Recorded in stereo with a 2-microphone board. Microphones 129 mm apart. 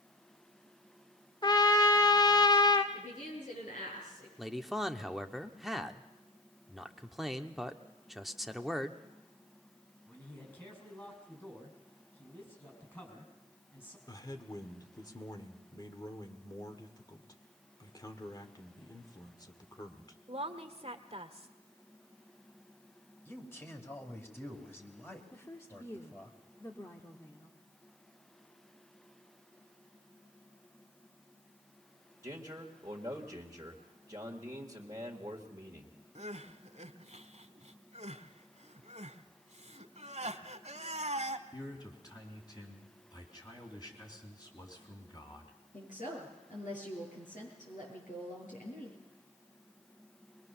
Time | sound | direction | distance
1.4 | a trumpet | 35° left (ahead or behind) | 1.4 m
2.9 | a woman speaking | 80° left | 7.5 m
4.4 | a man speaking | centre (ahead or behind) | 0.9 m
10.1 | a man speaking | 20° left (ahead or behind) | 5 m
14.1 | a man speaking | 30° left (ahead or behind) | 1.4 m
20.3 | a woman speaking | 50° right (ahead or behind) | 1.6 m
23.2 | a man speaking | 20° left (ahead or behind) | 2.5 m
25.3 | a woman speaking | 20° left (ahead or behind) | 1.2 m
32.2 | a man speaking | 25° right (ahead or behind) | 1.9 m
36.1 | crying | 65° right (ahead or behind) | 1.2 m
41.5 | a man speaking | 30° left (ahead or behind) | 4 m
45.7 | a woman speaking | 80° left | 7.5 m